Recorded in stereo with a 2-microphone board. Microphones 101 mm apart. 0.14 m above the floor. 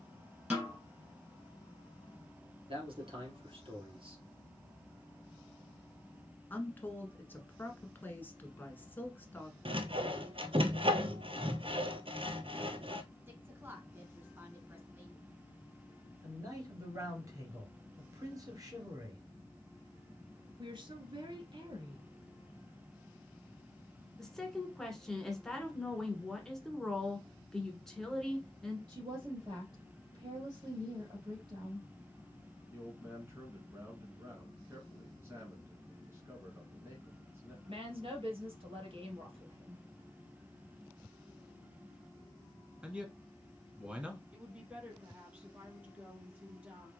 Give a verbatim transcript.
That was the time for stories. I'm told it's a proper place to buy silk stockings. Six o'clock, Biff responded briskly. A knight of the Round Table, a prince of chivalry. We're so very airy. The second question is that of knowing what is the role, the utility, and she was in fact perilously near a breakdown. The old man turned it round and round, carefully examined it, and discovered on the nape of its neck. Man's no business to let a game rough with him. And yet, why not? It would be better, perhaps, if I were to go and see the Don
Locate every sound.
0.5 s a snare drum: 15° right (ahead or behind), 3 m
2.7 s a man speaking: 60° right (ahead or behind), 2.5 m
6.5 s a woman speaking: 20° left (ahead or behind), 1.3 m
9.7 s sawing: 65° right (ahead or behind), 0.7 m
13.3 s a woman speaking: 20° right (ahead or behind), 1.3 m
16.2 s a man speaking: 35° right (ahead or behind), 2 m
20.6 s a woman speaking: 50° right (ahead or behind), 1.9 m
24.2 s a woman speaking: 5° left (ahead or behind), 1.6 m
28.9 s a woman speaking: 45° right (ahead or behind), 3.5 m
32.7 s a man speaking: 25° right (ahead or behind), 1.9 m
37.6 s a woman speaking: 65° right (ahead or behind), 2.5 m
42.8 s a man speaking: 10° right (ahead or behind), 1.1 m
44.3 s a woman speaking: 15° right (ahead or behind), 3.5 m